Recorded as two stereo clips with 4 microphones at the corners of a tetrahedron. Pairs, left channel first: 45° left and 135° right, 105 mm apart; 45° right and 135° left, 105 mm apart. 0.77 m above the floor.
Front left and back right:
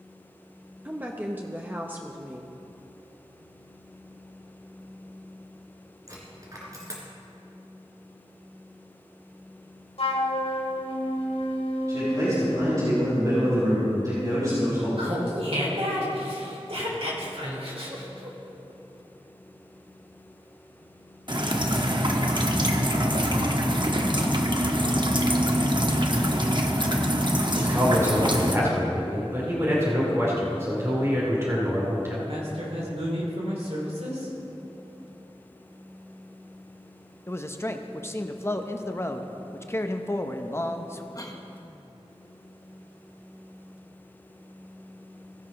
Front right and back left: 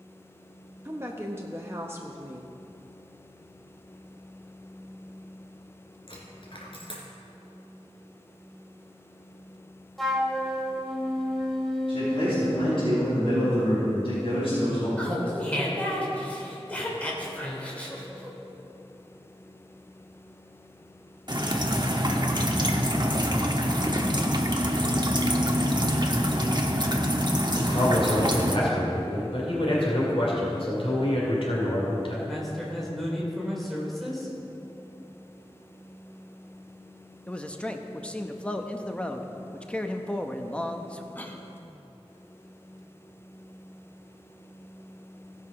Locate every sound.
0.8 s a woman speaking: 170° left, 0.7 m
6.1 s a dropped coin: 80° right, 2.5 m
10.0 s a flute: 45° left, 1.1 m
11.9 s a man speaking: 85° right, 4.5 m
15.0 s laughter: 120° right, 3 m
21.3 s dripping: straight behind, 0.8 m
27.6 s a man speaking: 70° right, 2.5 m
32.3 s a man speaking: 135° right, 2.5 m
37.3 s a man speaking: 20° left, 0.6 m
41.1 s a cough: 15° left, 1.0 m